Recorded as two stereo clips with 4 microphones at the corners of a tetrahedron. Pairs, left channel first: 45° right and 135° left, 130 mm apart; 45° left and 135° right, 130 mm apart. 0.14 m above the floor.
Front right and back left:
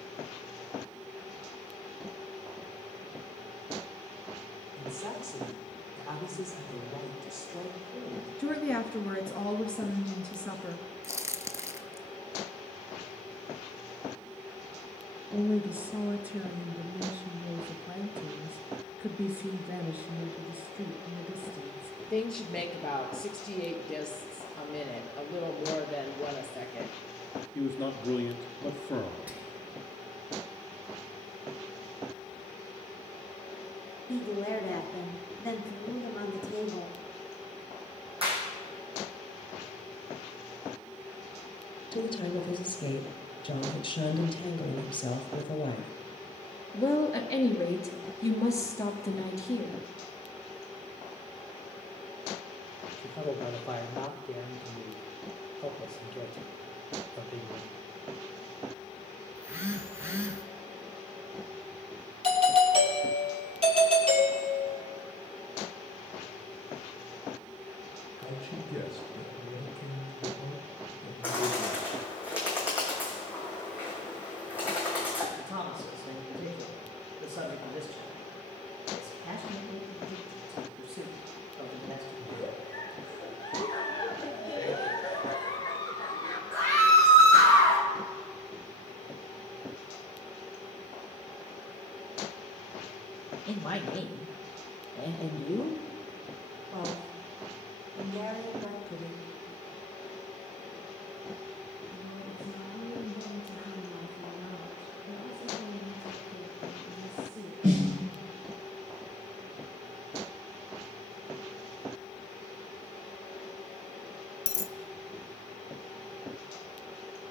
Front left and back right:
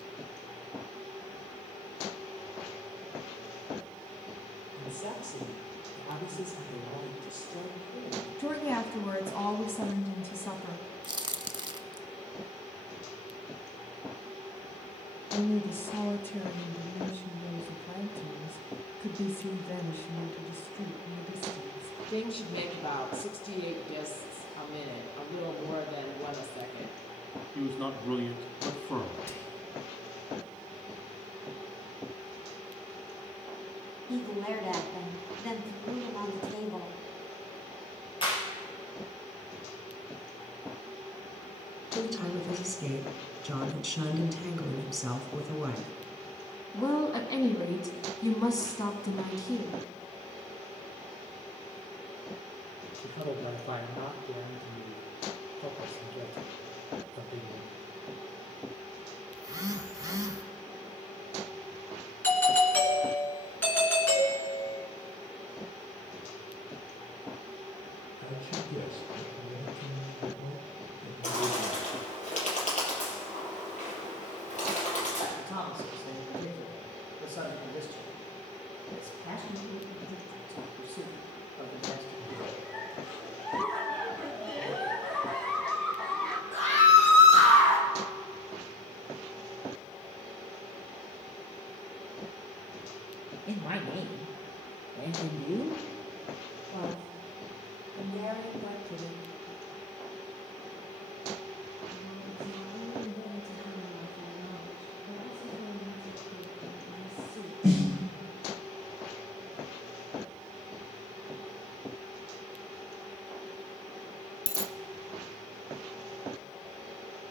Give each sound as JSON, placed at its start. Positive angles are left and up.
{"t": 4.8, "sound": "a woman speaking", "azimuth_deg": 50, "distance_m": 5.0}
{"t": 8.4, "sound": "a woman speaking", "azimuth_deg": 15, "distance_m": 1.1}
{"t": 11.0, "sound": "a crack", "azimuth_deg": -170, "distance_m": 0.5}
{"t": 15.3, "sound": "a woman speaking", "azimuth_deg": 85, "distance_m": 1.1}
{"t": 22.0, "sound": "a woman speaking", "azimuth_deg": 35, "distance_m": 2.5}
{"t": 27.6, "sound": "a man speaking", "azimuth_deg": -20, "distance_m": 1.1}
{"t": 29.3, "sound": "whispering", "azimuth_deg": 80, "distance_m": 1.1}
{"t": 34.1, "sound": "a woman speaking", "azimuth_deg": -20, "distance_m": 1.4}
{"t": 38.2, "sound": "a clap", "azimuth_deg": 95, "distance_m": 4.5}
{"t": 41.9, "sound": "a woman speaking", "azimuth_deg": -45, "distance_m": 1.7}
{"t": 46.7, "sound": "a woman speaking", "azimuth_deg": 0, "distance_m": 1.7}
{"t": 53.0, "sound": "a man speaking", "azimuth_deg": 40, "distance_m": 2.0}
{"t": 59.4, "sound": "a phone buzzing", "azimuth_deg": -170, "distance_m": 1.1}
{"t": 62.2, "sound": "a doorbell", "azimuth_deg": 120, "distance_m": 3.0}
{"t": 68.2, "sound": "a man speaking", "azimuth_deg": 50, "distance_m": 6.0}
{"t": 71.2, "sound": "a bird", "azimuth_deg": 55, "distance_m": 4.5}
{"t": 75.4, "sound": "a man speaking", "azimuth_deg": 105, "distance_m": 6.5}
{"t": 82.2, "sound": "a giggle", "azimuth_deg": -35, "distance_m": 1.6}
{"t": 86.5, "sound": "a scream", "azimuth_deg": 70, "distance_m": 5.0}
{"t": 93.5, "sound": "a man speaking", "azimuth_deg": 35, "distance_m": 2.5}
{"t": 96.7, "sound": "a woman speaking", "azimuth_deg": 75, "distance_m": 4.0}
{"t": 101.9, "sound": "a woman speaking", "azimuth_deg": 75, "distance_m": 5.5}
{"t": 107.6, "sound": "a snare drum", "azimuth_deg": 110, "distance_m": 5.0}
{"t": 114.5, "sound": "a dropped coin", "azimuth_deg": -15, "distance_m": 0.5}